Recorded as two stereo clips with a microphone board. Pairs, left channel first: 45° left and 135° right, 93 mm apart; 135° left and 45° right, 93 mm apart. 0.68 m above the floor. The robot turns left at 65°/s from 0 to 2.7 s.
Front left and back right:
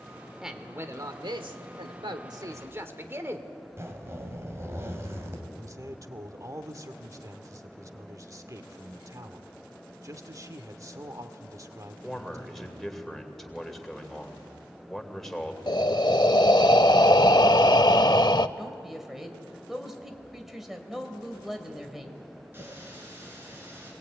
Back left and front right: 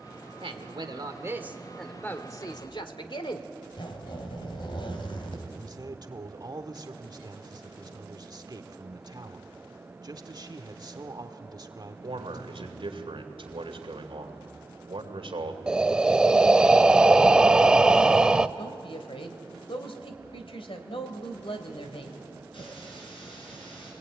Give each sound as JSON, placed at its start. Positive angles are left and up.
{"t": 0.4, "sound": "a man speaking", "azimuth_deg": -50, "distance_m": 1.7}
{"t": 3.8, "sound": "a zipper", "azimuth_deg": 165, "distance_m": 3.0}
{"t": 5.6, "sound": "a man speaking", "azimuth_deg": -85, "distance_m": 1.5}
{"t": 12.0, "sound": "a man speaking", "azimuth_deg": -40, "distance_m": 2.5}
{"t": 15.7, "sound": "breathing", "azimuth_deg": 35, "distance_m": 0.5}
{"t": 18.6, "sound": "a woman speaking", "azimuth_deg": 140, "distance_m": 2.5}
{"t": 22.5, "sound": "a running tap", "azimuth_deg": 160, "distance_m": 6.0}